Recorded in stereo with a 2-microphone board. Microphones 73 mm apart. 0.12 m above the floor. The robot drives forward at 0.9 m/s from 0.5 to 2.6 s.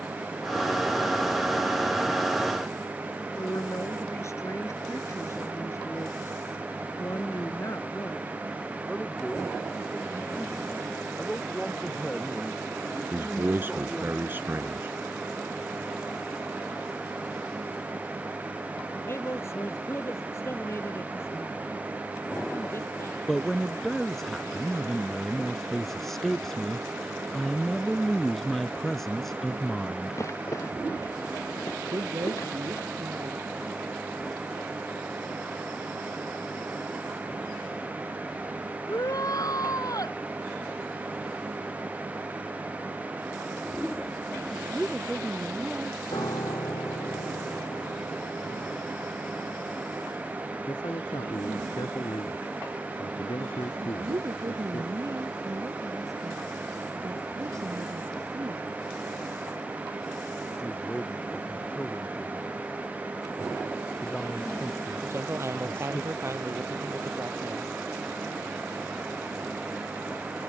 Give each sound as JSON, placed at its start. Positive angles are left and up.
{"t": 3.4, "sound": "a woman speaking", "side_deg": 40}
{"t": 8.9, "sound": "a man speaking", "side_deg": 10}
{"t": 13.1, "sound": "a man speaking", "side_deg": -25}
{"t": 18.9, "sound": "a man speaking", "side_deg": 35}
{"t": 23.3, "sound": "a man speaking", "side_deg": 5}
{"t": 30.1, "sound": "a rattle", "side_deg": 40}
{"t": 31.9, "sound": "a woman speaking", "side_deg": -55}
{"t": 38.9, "sound": "a shout", "side_deg": 50}
{"t": 44.5, "sound": "a woman speaking", "side_deg": -10}
{"t": 46.1, "sound": "a piano", "side_deg": 65}
{"t": 50.7, "sound": "a man speaking", "side_deg": 65}
{"t": 53.8, "sound": "a woman speaking", "side_deg": -45}
{"t": 60.5, "sound": "a man speaking", "side_deg": 15}
{"t": 65.0, "sound": "a man speaking", "side_deg": -35}